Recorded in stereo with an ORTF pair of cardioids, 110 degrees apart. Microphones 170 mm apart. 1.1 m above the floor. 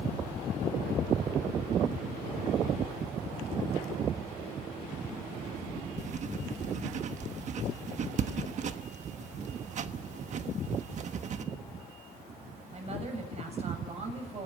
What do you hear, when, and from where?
6.0 s writing: 45° right, 1.3 m
12.7 s a woman speaking: 40° right, 7 m